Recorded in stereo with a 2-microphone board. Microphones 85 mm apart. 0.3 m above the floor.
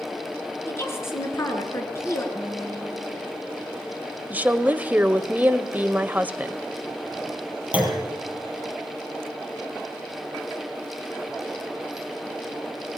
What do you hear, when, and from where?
0.7 s a woman speaking: 30° left (ahead or behind), 5 m
2.4 s a guitar: 15° right (ahead or behind), 7 m
4.3 s a woman speaking: 20° right (ahead or behind), 0.9 m
7.7 s a clunk: 15° right (ahead or behind), 4.5 m